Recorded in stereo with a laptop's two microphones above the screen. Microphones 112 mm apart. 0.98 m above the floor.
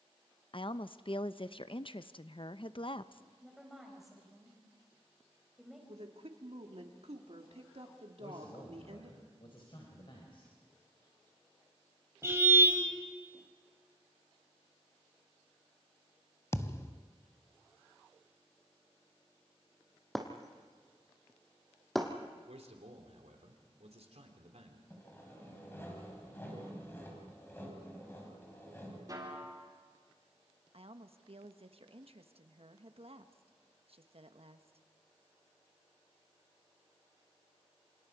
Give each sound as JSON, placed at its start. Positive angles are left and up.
{"t": 0.5, "sound": "a woman speaking", "side_deg": 50, "distance_m": 0.7}
{"t": 3.4, "sound": "a woman speaking", "side_deg": 0, "distance_m": 4.5}
{"t": 5.9, "sound": "a woman speaking", "side_deg": -65, "distance_m": 2.5}
{"t": 8.2, "sound": "a man speaking", "side_deg": 55, "distance_m": 4.0}
{"t": 12.2, "sound": "a car horn", "side_deg": -25, "distance_m": 3.0}
{"t": 16.5, "sound": "a thud", "side_deg": 30, "distance_m": 0.9}
{"t": 20.1, "sound": "breaking glass", "side_deg": 0, "distance_m": 2.5}
{"t": 22.5, "sound": "a man speaking", "side_deg": -80, "distance_m": 3.0}
{"t": 24.9, "sound": "sawing", "side_deg": 20, "distance_m": 3.5}
{"t": 29.1, "sound": "a snare drum", "side_deg": -35, "distance_m": 3.5}
{"t": 30.7, "sound": "a woman speaking", "side_deg": -65, "distance_m": 1.1}